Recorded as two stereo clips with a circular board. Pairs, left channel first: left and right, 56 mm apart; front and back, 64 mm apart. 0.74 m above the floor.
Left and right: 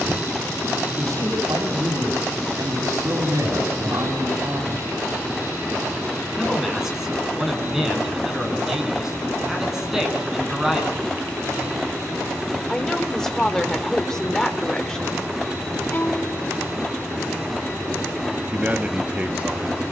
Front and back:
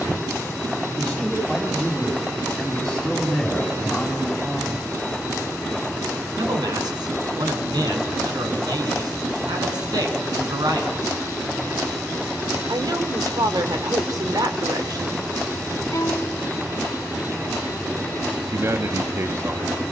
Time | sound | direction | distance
1.0 | a woman speaking | 95° right | 5.5 m
6.4 | a man speaking | 175° right | 7 m
12.7 | a woman speaking | 170° left | 2.5 m
15.9 | a violin | 35° left | 2.5 m
18.5 | a man speaking | 150° right | 0.8 m